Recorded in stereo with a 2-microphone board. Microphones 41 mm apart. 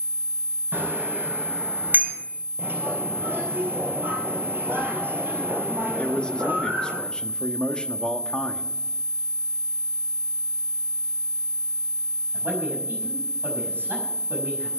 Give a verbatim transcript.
It was his only expression for emotion of all kind. When we have eaten, when we have slept, when we have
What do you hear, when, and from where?
0.7 s a bicycle bell: 70° right (ahead or behind), 3.5 m; by 2.1 s 45° right (ahead or behind), 3 m
2.6 s a bird: 70° right (ahead or behind), 3 m
6.0 s a man speaking: 25° left (ahead or behind), 1.0 m
12.3 s a man speaking: 65° right (ahead or behind), 5.5 m